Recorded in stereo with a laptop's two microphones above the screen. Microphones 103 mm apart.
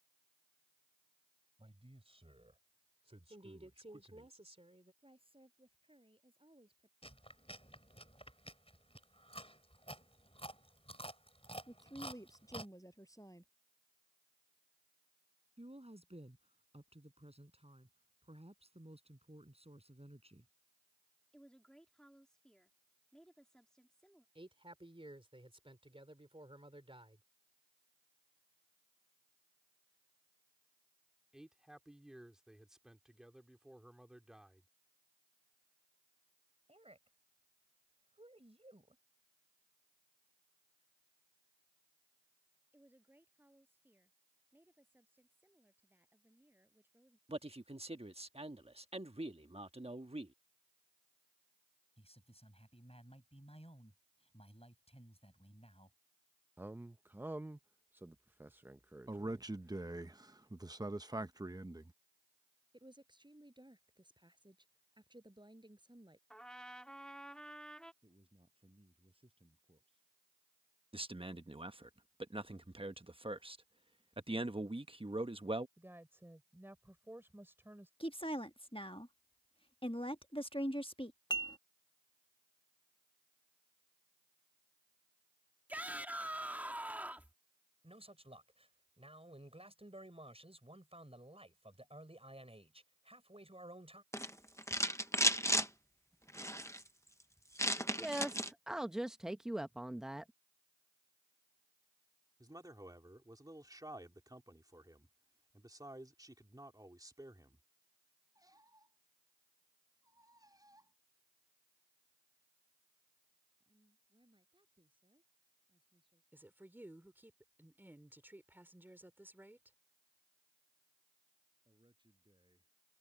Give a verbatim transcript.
My dear sir, said Scrooge, indeed, it seems quickening. necessary that rice served with curry is always put. With three leaps, Jim was at her side. Fuel has been, up to the present time, perhaps the most important source of energy. It was a great hollow sphere, made of a substance similar. Eight happy years they had spent together before her mother died. Eight happy years they had spent together before her mother died. Eric, who are you? It was a great hollow sphere, made of a substance similar to that of the mirror which rose. But if you consider it scandalous, and really, Martineau, really. The face of this unhappy man might be my own. My life tends that way now. Come, come, said the professor encouragingly. A wretched day, with a satisfactory ending. It was extremely dark, this passage, after the blinding sunlight. It was not for me to assist him, of course. This demanded new effort, but nothing compared to the first. At the end of a week, he wrote as well. The guide said, now perforce must turn us. Keep silence now, and let the stranger speak. Get off! No such luck. Now, in Glastonbury marshes, one found the life of the early Iron Age, halfway to our own time. Yes, I'll just take you up on that. His mother, however, was a little shy of the company for him, and besides, she could not always spare him. And when might that be, sir? Asked Mister Is it for you who keep an inn to treat passengers at this rate? A wretched day,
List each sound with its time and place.
1.6 s a man speaking: 70° right (ahead or behind); by 4.3 s 65° right (ahead or behind)
3.3 s a woman speaking: 80° right
5.0 s a woman speaking: 60° right (ahead or behind)
7.0 s chewing: 70° left (ahead or behind)
11.7 s a woman speaking: 35° left (ahead or behind)
15.6 s a woman speaking: 80° right
21.3 s a woman speaking: 5° left (ahead or behind)
24.4 s a man speaking: 60° right (ahead or behind)
31.3 s a man speaking: 5° right (ahead or behind)
36.7 s a woman speaking: 80° right
42.7 s a woman speaking: 20° right (ahead or behind)
47.3 s a man speaking: 75° right (ahead or behind)
52.0 s a man speaking: 80° left
56.6 s a man speaking: 20° right (ahead or behind)
59.1 s a man speaking: 40° right (ahead or behind)
62.7 s a woman speaking: 50° right (ahead or behind)
66.3 s a trumpet: 10° left (ahead or behind)
68.0 s a man speaking: 65° right (ahead or behind)
70.9 s a man speaking: 60° right (ahead or behind)
75.8 s a woman speaking: 20° right (ahead or behind)
78.0 s a woman speaking: 60° left (ahead or behind)
81.3 s dishes clattering: 45° left (ahead or behind)
85.7 s a shout: 15° right (ahead or behind)
87.8 s a man speaking: 75° right (ahead or behind)
94.1 s a rattle: 30° left (ahead or behind)
98.0 s a woman speaking: 5° right (ahead or behind)
102.4 s a man speaking: 40° right (ahead or behind)
108.3 s a squeak: 35° right (ahead or behind)
113.6 s a woman speaking: 55° right (ahead or behind)
116.3 s a woman speaking: 20° right (ahead or behind)
121.7 s a man speaking: 50° right (ahead or behind)